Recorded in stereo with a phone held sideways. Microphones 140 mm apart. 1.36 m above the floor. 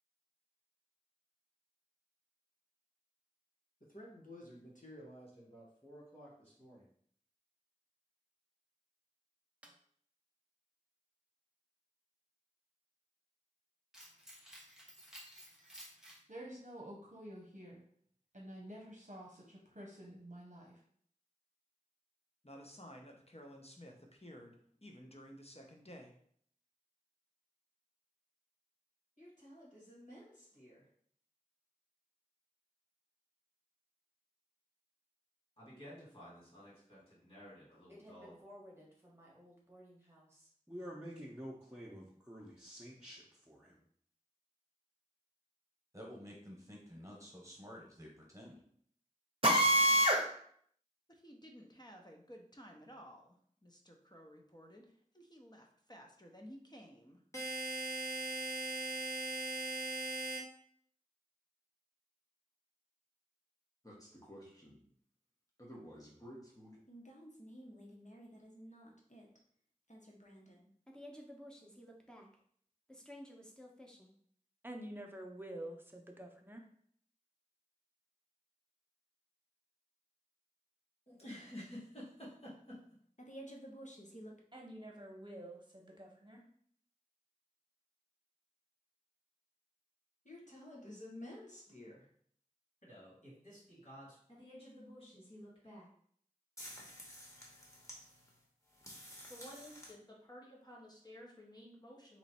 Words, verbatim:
The threatened blizzard materialized at about four o'clock this morning. There is no Okoyo here, and I never saw such a person in my life. Not a sign of Carolyn Smith appeared, even during the second day. Your talent is immense, dear. I began to find this unexpected narrative a little It had dull. been forwarded from my old boarding house. We are making no claim of early saintship for him. That will make them think they're not so smart as they pretend. But he didn't have a good time at all, Mister Crow reported, and he left faster than he came. That's the question. Otherwise, Briggs would... In God's name, Lady Mary, that is not it, answered Brandon. At the edge of the bushes, he looked back. The stranger was still fishing. And you never will, said the governor. At the edge of the bushes, he looked... And you never will, said the governor. Your talent is immense, dear. No, if this be God's... At the edge of the bushes, he looked back. For one instant, the party upon the stairs remained motionless.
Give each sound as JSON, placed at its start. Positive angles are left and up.
{"t": 3.8, "sound": "a man speaking", "side_deg": 85, "distance_m": 1.3}
{"t": 9.6, "sound": "a snare drum", "side_deg": -10, "distance_m": 0.5}
{"t": 13.9, "sound": "keys jangling", "side_deg": -5, "distance_m": 1.1}
{"t": 16.3, "sound": "a woman speaking", "side_deg": -60, "distance_m": 0.7}
{"t": 22.4, "sound": "a man speaking", "side_deg": 45, "distance_m": 0.7}
{"t": 29.2, "sound": "a woman speaking", "side_deg": 65, "distance_m": 2.0}
{"t": 35.6, "sound": "a man speaking", "side_deg": 45, "distance_m": 2.5}
{"t": 37.9, "sound": "a woman speaking", "side_deg": -20, "distance_m": 1.3}
{"t": 40.7, "sound": "a man speaking", "side_deg": -10, "distance_m": 0.6}
{"t": 45.9, "sound": "a man speaking", "side_deg": -20, "distance_m": 1.1}
{"t": 49.4, "sound": "a drill", "side_deg": -40, "distance_m": 0.7}
{"t": 51.1, "sound": "a woman speaking", "side_deg": 30, "distance_m": 0.6}
{"t": 57.3, "sound": "a buzzer", "side_deg": 25, "distance_m": 0.7}
{"t": 63.8, "sound": "a man speaking", "side_deg": 25, "distance_m": 1.3}
{"t": 66.9, "sound": "a woman speaking", "side_deg": 60, "distance_m": 0.9}
{"t": 70.9, "sound": "a woman speaking", "side_deg": 5, "distance_m": 0.7}
{"t": 74.6, "sound": "a woman speaking", "side_deg": -15, "distance_m": 0.6}
{"t": 81.1, "sound": "a giggle", "side_deg": 45, "distance_m": 1.1}
{"t": 83.2, "sound": "a woman speaking", "side_deg": 60, "distance_m": 0.8}
{"t": 84.5, "sound": "a woman speaking", "side_deg": -35, "distance_m": 0.9}
{"t": 90.2, "sound": "a woman speaking", "side_deg": 60, "distance_m": 1.2}
{"t": 92.8, "sound": "a man speaking", "side_deg": 70, "distance_m": 2.0}
{"t": 94.3, "sound": "a woman speaking", "side_deg": 45, "distance_m": 2.5}
{"t": 96.6, "sound": "frying", "side_deg": 20, "distance_m": 0.9}
{"t": 99.3, "sound": "a woman speaking", "side_deg": 30, "distance_m": 0.9}